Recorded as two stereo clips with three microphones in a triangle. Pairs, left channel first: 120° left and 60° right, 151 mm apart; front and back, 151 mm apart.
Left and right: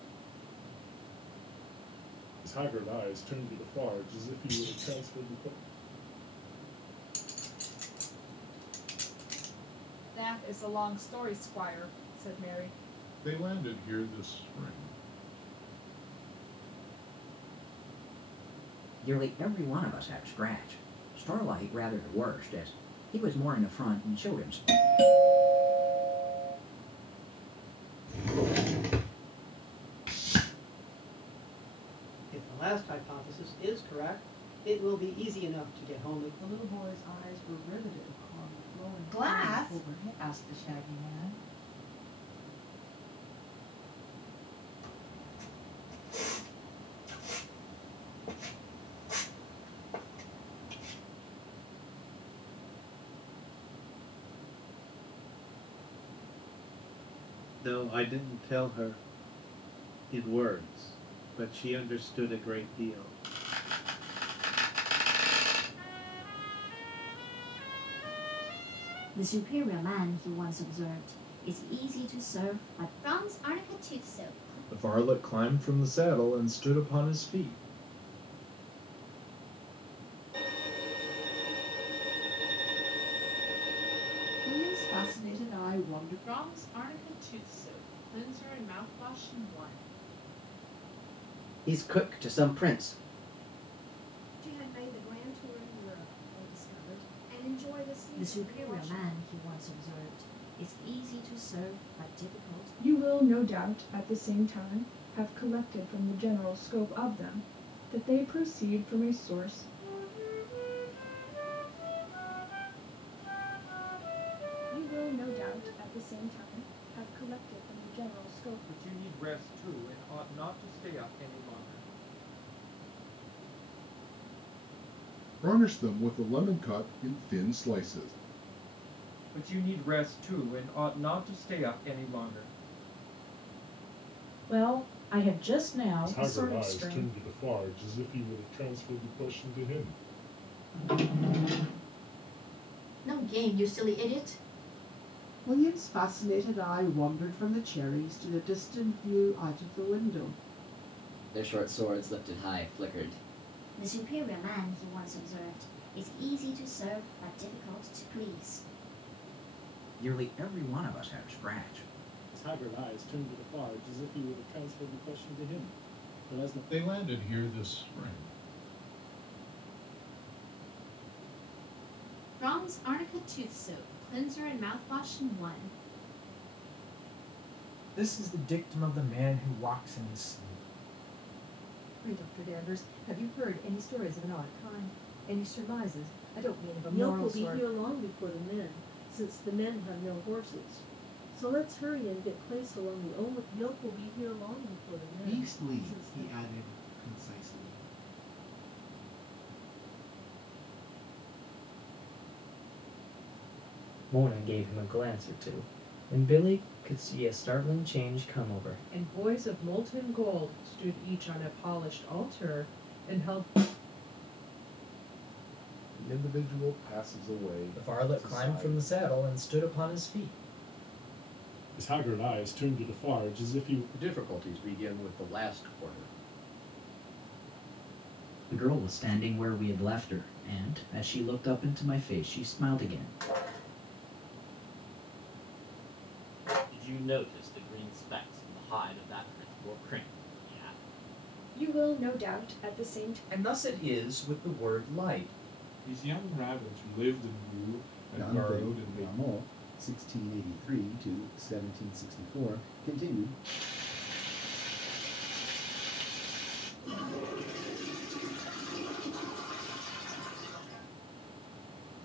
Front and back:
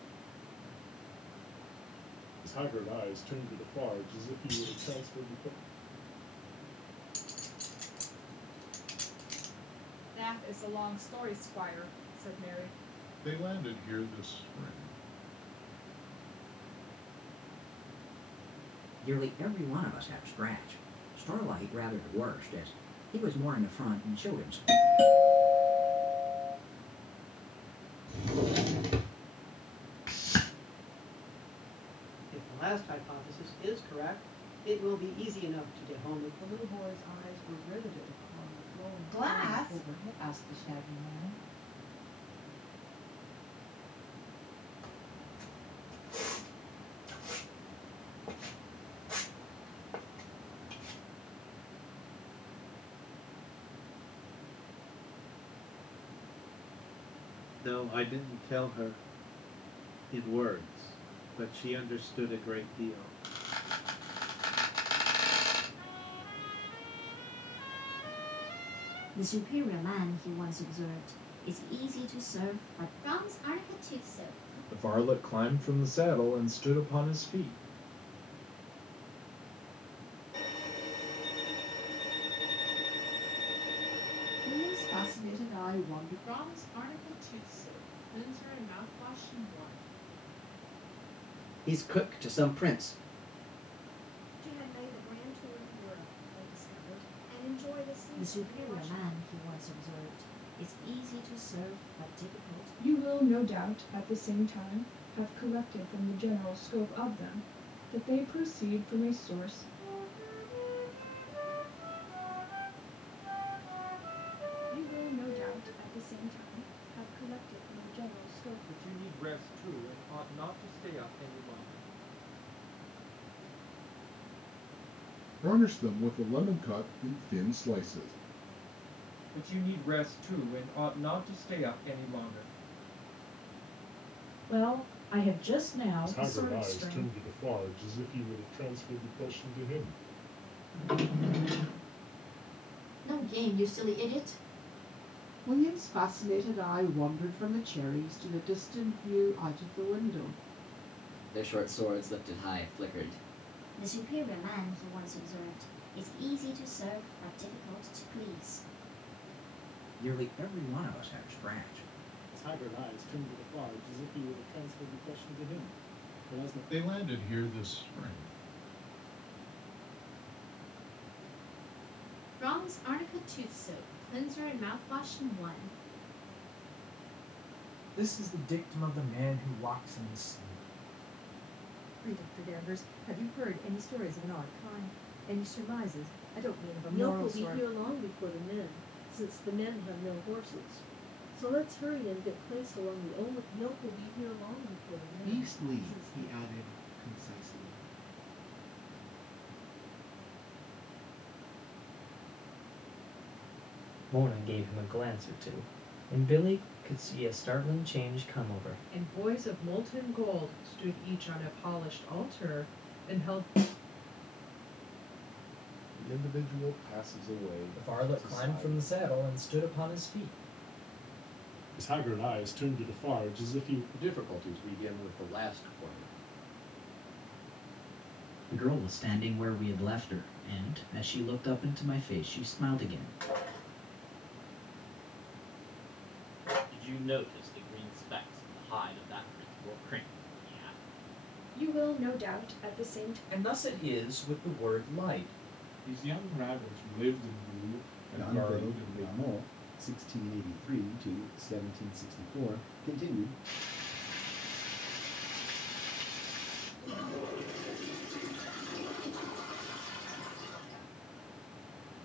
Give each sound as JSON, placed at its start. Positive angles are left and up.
{"t": 2.4, "sound": "a man speaking", "azimuth_deg": -15, "distance_m": 1.3}
{"t": 4.5, "sound": "a clunk", "azimuth_deg": 100, "distance_m": 2.5}
{"t": 7.1, "sound": "a clink", "azimuth_deg": 65, "distance_m": 0.7}
{"t": 10.2, "sound": "a woman speaking", "azimuth_deg": 115, "distance_m": 1.2}
{"t": 13.2, "sound": "a man speaking", "azimuth_deg": 75, "distance_m": 1.3}
{"t": 19.0, "sound": "a man speaking", "azimuth_deg": 170, "distance_m": 1.4}
{"t": 24.7, "sound": "a doorbell", "azimuth_deg": 120, "distance_m": 2.0}
{"t": 28.1, "sound": "a drawer", "azimuth_deg": -130, "distance_m": 0.5}
{"t": 30.1, "sound": "a whoosh", "azimuth_deg": -50, "distance_m": 0.8}
{"t": 32.3, "sound": "a man speaking", "azimuth_deg": 95, "distance_m": 2.0}
{"t": 36.4, "sound": "a woman speaking", "azimuth_deg": 145, "distance_m": 1.2}
{"t": 39.1, "sound": "a woman speaking", "azimuth_deg": 55, "distance_m": 2.0}
{"t": 44.8, "sound": "a squeak", "azimuth_deg": 85, "distance_m": 1.1}
{"t": 57.6, "sound": "a man speaking", "azimuth_deg": 20, "distance_m": 1.2}
{"t": 63.2, "sound": "a squeak", "azimuth_deg": -65, "distance_m": 0.8}
{"t": 65.8, "sound": "a trumpet", "azimuth_deg": -30, "distance_m": 1.9}
{"t": 69.2, "sound": "a woman speaking", "azimuth_deg": -25, "distance_m": 1.1}
{"t": 73.0, "sound": "a woman speaking", "azimuth_deg": 55, "distance_m": 1.7}
{"t": 74.7, "sound": "a man speaking", "azimuth_deg": 25, "distance_m": 1.2}
{"t": 80.3, "sound": "a violin", "azimuth_deg": 65, "distance_m": 0.9}
{"t": 84.5, "sound": "a woman speaking", "azimuth_deg": 70, "distance_m": 2.0}
{"t": 86.2, "sound": "a woman speaking", "azimuth_deg": 60, "distance_m": 2.0}
{"t": 91.7, "sound": "a man speaking", "azimuth_deg": 5, "distance_m": 1.3}
{"t": 94.4, "sound": "a woman speaking", "azimuth_deg": 75, "distance_m": 1.4}
{"t": 98.2, "sound": "a woman speaking", "azimuth_deg": -135, "distance_m": 1.3}
{"t": 102.8, "sound": "a woman speaking", "azimuth_deg": 5, "distance_m": 1.7}
{"t": 109.8, "sound": "a flute", "azimuth_deg": 100, "distance_m": 1.5}
{"t": 114.7, "sound": "a woman speaking", "azimuth_deg": 65, "distance_m": 1.1}
{"t": 118.7, "sound": "a woman speaking", "azimuth_deg": -115, "distance_m": 1.3}
{"t": 125.4, "sound": "a man speaking", "azimuth_deg": -140, "distance_m": 1.5}
{"t": 129.3, "sound": "a woman speaking", "azimuth_deg": 55, "distance_m": 1.9}
{"t": 134.5, "sound": "a woman speaking", "azimuth_deg": 5, "distance_m": 1.5}
{"t": 136.0, "sound": "a man speaking", "azimuth_deg": 105, "distance_m": 2.0}
{"t": 140.7, "sound": "a drawer", "azimuth_deg": 90, "distance_m": 0.9}
{"t": 143.1, "sound": "a woman speaking", "azimuth_deg": -145, "distance_m": 1.1}
{"t": 145.5, "sound": "a woman speaking", "azimuth_deg": 165, "distance_m": 1.2}
{"t": 151.3, "sound": "a man speaking", "azimuth_deg": -60, "distance_m": 1.5}
{"t": 153.8, "sound": "a woman speaking", "azimuth_deg": 55, "distance_m": 2.0}
{"t": 160.0, "sound": "a man speaking", "azimuth_deg": 25, "distance_m": 1.2}
{"t": 162.3, "sound": "a man speaking", "azimuth_deg": 65, "distance_m": 1.3}
{"t": 166.7, "sound": "a man speaking", "azimuth_deg": 90, "distance_m": 1.9}
{"t": 172.4, "sound": "a woman speaking", "azimuth_deg": 80, "distance_m": 1.9}
{"t": 178.0, "sound": "a man speaking", "azimuth_deg": 25, "distance_m": 1.7}
{"t": 182.0, "sound": "a woman speaking", "azimuth_deg": 90, "distance_m": 1.6}
{"t": 186.9, "sound": "a woman speaking", "azimuth_deg": 140, "distance_m": 1.7}
{"t": 193.5, "sound": "a woman speaking", "azimuth_deg": 50, "distance_m": 1.6}
{"t": 195.2, "sound": "a man speaking", "azimuth_deg": -120, "distance_m": 1.3}
{"t": 204.1, "sound": "a man speaking", "azimuth_deg": 85, "distance_m": 1.4}
{"t": 208.9, "sound": "a woman speaking", "azimuth_deg": -70, "distance_m": 1.2}
{"t": 213.6, "sound": "a snare drum", "azimuth_deg": -5, "distance_m": 0.7}
{"t": 216.0, "sound": "a man speaking", "azimuth_deg": 85, "distance_m": 1.1}
{"t": 217.8, "sound": "a man speaking", "azimuth_deg": 35, "distance_m": 1.4}
{"t": 221.8, "sound": "a man speaking", "azimuth_deg": 90, "distance_m": 2.0}
{"t": 223.9, "sound": "a man speaking", "azimuth_deg": 30, "distance_m": 1.3}
{"t": 228.5, "sound": "a man speaking", "azimuth_deg": 70, "distance_m": 1.8}
{"t": 233.2, "sound": "dishes clattering", "azimuth_deg": 65, "distance_m": 0.9}
{"t": 236.7, "sound": "a man speaking", "azimuth_deg": 115, "distance_m": 1.1}
{"t": 241.6, "sound": "a woman speaking", "azimuth_deg": 85, "distance_m": 2.0}
{"t": 243.3, "sound": "a man speaking", "azimuth_deg": -15, "distance_m": 1.4}
{"t": 245.8, "sound": "a man speaking", "azimuth_deg": 105, "distance_m": 1.7}
{"t": 248.2, "sound": "a man speaking", "azimuth_deg": -115, "distance_m": 1.7}
{"t": 253.4, "sound": "frying", "azimuth_deg": 65, "distance_m": 0.9}
{"t": 256.8, "sound": "a toilet flushing", "azimuth_deg": 50, "distance_m": 1.4}